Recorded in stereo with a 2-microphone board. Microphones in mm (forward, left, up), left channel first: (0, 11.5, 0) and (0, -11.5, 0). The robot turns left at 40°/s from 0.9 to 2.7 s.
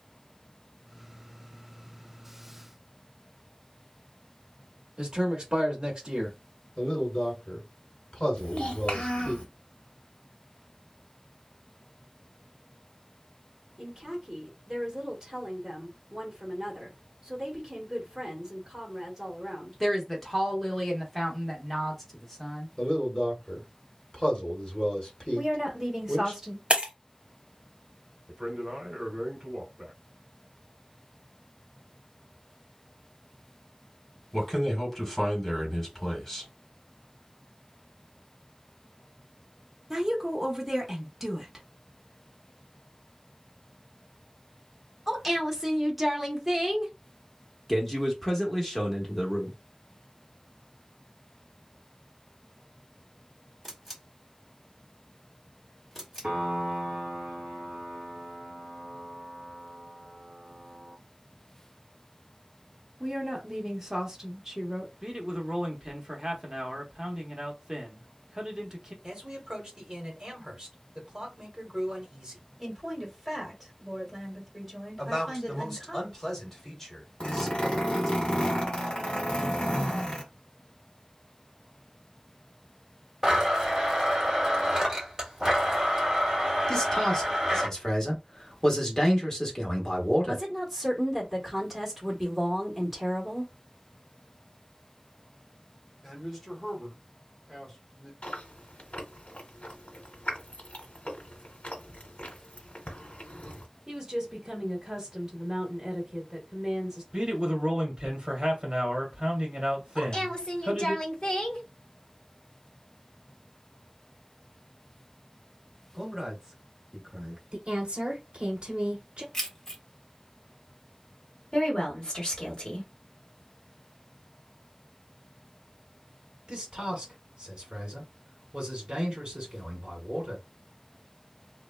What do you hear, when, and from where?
5.0 s a man speaking: 35° right (ahead or behind), 1.0 m
6.8 s a man speaking: 45° left (ahead or behind), 1.5 m
8.4 s a child speaking: 70° left (ahead or behind), 0.9 m
13.8 s a woman speaking: 25° right (ahead or behind), 1.2 m
19.8 s a woman speaking: 10° left (ahead or behind), 0.9 m
22.8 s a man speaking: 45° left (ahead or behind), 1.3 m
25.4 s a woman speaking: 15° right (ahead or behind), 1.3 m
26.7 s breaking glass: 65° right (ahead or behind), 0.8 m
28.3 s a man speaking: 40° right (ahead or behind), 1.2 m
34.3 s a man speaking: 10° left (ahead or behind), 1.7 m
39.9 s a woman speaking: 10° right (ahead or behind), 0.8 m
45.1 s a woman speaking: 5° right (ahead or behind), 0.9 m
47.7 s a man speaking: 10° left (ahead or behind), 1.1 m
53.6 s a camera shutter: 10° left (ahead or behind), 1.4 m
56.2 s a piano: 50° right (ahead or behind), 0.8 m
63.0 s a woman speaking: 20° right (ahead or behind), 0.8 m
65.0 s a man speaking: 25° right (ahead or behind), 0.9 m
69.0 s a man speaking: 35° right (ahead or behind), 1.3 m
72.6 s a woman speaking: 5° right (ahead or behind), 1.3 m
75.0 s a man speaking: 15° left (ahead or behind), 1.4 m
77.2 s a zipper: 50° left (ahead or behind), 1.5 m
83.2 s a blender: 20° right (ahead or behind), 1.4 m
86.7 s a man speaking: 25° left (ahead or behind), 1.1 m
90.2 s a woman speaking: 5° right (ahead or behind), 1.1 m
96.0 s a man speaking: 5° left (ahead or behind), 1.3 m
98.2 s chewing: 80° left, 1.0 m
103.9 s a woman speaking: 15° right (ahead or behind), 1.1 m
107.1 s a man speaking: 45° right (ahead or behind), 1.1 m
110.0 s a woman speaking: 45° left (ahead or behind), 1.3 m
115.9 s a man speaking: 15° right (ahead or behind), 1.2 m
117.5 s a woman speaking: 45° right (ahead or behind), 1.2 m
119.3 s keys jangling: 20° left (ahead or behind), 0.6 m
121.5 s a woman speaking: 40° left (ahead or behind), 1.2 m
126.5 s a man speaking: 35° right (ahead or behind), 1.4 m